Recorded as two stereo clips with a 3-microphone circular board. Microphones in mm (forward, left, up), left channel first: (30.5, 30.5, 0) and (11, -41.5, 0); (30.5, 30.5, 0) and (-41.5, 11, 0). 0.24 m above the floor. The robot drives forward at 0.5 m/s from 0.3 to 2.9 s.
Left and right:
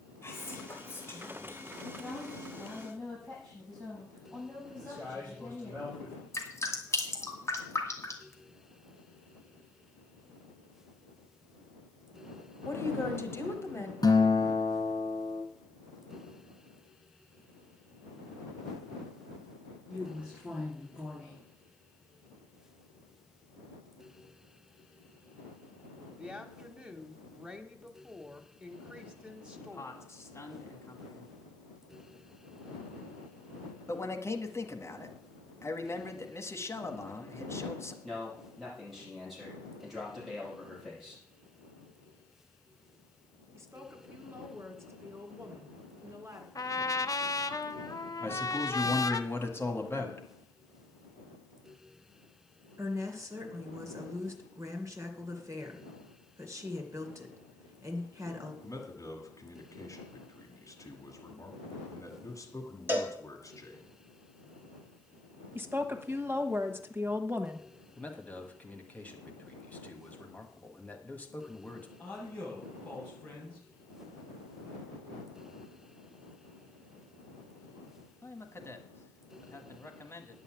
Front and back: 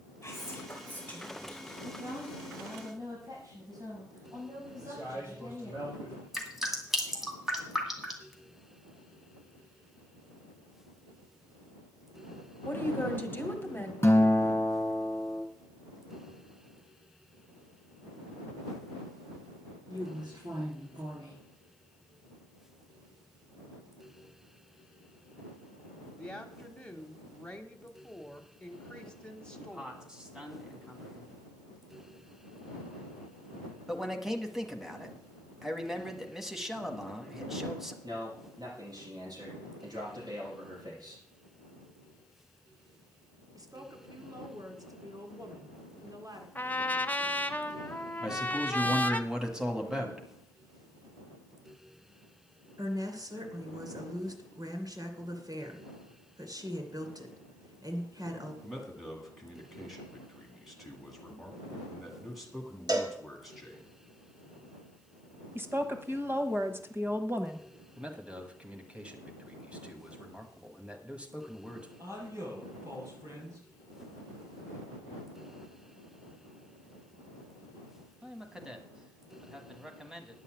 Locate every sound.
0.2 s whispering: 40° left, 1.5 m; by 1.7 s 85° left, 1.2 m
1.8 s a woman speaking: 155° left, 8 m
4.8 s a man speaking: 145° left, 6 m
6.3 s dripping: 110° left, 2 m
12.7 s a woman speaking: 55° left, 1.6 m
14.0 s a guitar: 65° left, 2.0 m
19.9 s a woman speaking: straight behind, 4.5 m
26.2 s a woman speaking: 50° right, 1.1 m
29.6 s a man speaking: 115° left, 2 m
33.9 s a man speaking: 110° left, 1.3 m
38.0 s a man speaking: 165° left, 6.5 m
43.5 s a woman speaking: 150° right, 2 m
46.5 s a trumpet: 75° left, 0.7 m
48.2 s a man speaking: 115° left, 1.9 m
52.8 s a woman speaking: 150° right, 2 m
58.6 s a man speaking: 105° left, 2.0 m
62.9 s a cowbell: 165° right, 1.7 m
65.5 s a woman speaking: 140° right, 1.1 m
68.0 s a man speaking: 130° left, 1.7 m
72.0 s a man speaking: 150° left, 7 m
78.2 s a man speaking: 115° left, 1.4 m